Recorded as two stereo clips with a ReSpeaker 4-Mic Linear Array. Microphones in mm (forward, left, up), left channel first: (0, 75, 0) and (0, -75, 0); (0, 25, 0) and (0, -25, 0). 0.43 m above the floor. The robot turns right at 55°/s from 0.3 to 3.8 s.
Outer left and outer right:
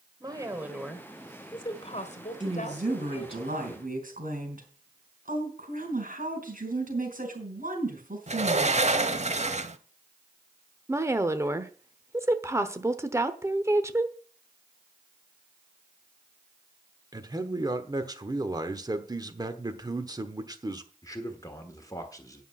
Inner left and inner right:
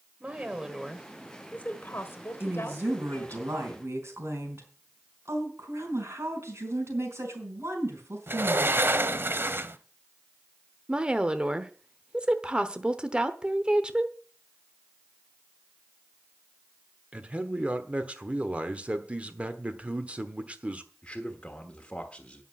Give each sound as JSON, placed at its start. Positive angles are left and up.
{"t": 0.2, "sound": "a woman speaking", "azimuth_deg": -30, "distance_m": 1.7}
{"t": 2.4, "sound": "a woman speaking", "azimuth_deg": -145, "distance_m": 4.5}
{"t": 8.3, "sound": "a sliding door", "side_deg": -50, "distance_m": 0.7}
{"t": 10.9, "sound": "a woman speaking", "side_deg": -20, "distance_m": 0.8}
{"t": 17.1, "sound": "a man speaking", "side_deg": -25, "distance_m": 1.1}
{"t": 21.0, "sound": "a man speaking", "side_deg": 20, "distance_m": 1.3}